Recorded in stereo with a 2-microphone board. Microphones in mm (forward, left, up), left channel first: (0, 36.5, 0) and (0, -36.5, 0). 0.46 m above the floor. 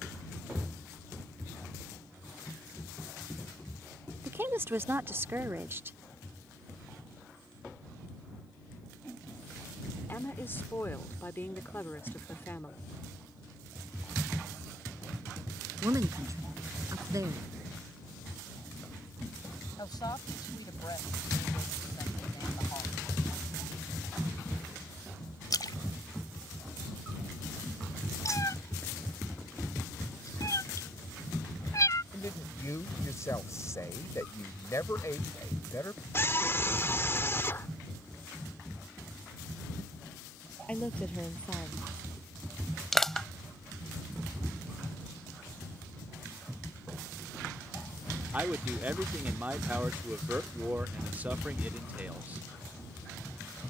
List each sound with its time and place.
4.2 s a woman speaking: 30° right (ahead or behind)
10.1 s a woman speaking: 30° left (ahead or behind)
15.8 s a woman speaking: 45° right (ahead or behind)
19.8 s a woman speaking: 70° left (ahead or behind)
25.5 s a splash: 65° left (ahead or behind)
28.2 s a cat meowing: 50° left (ahead or behind)
32.1 s a man speaking: 45° left (ahead or behind)
36.1 s a scream: 35° left (ahead or behind)
40.7 s a woman speaking: 15° left (ahead or behind)
42.9 s crushing: 5° left (ahead or behind)
48.3 s a man speaking: 20° right (ahead or behind)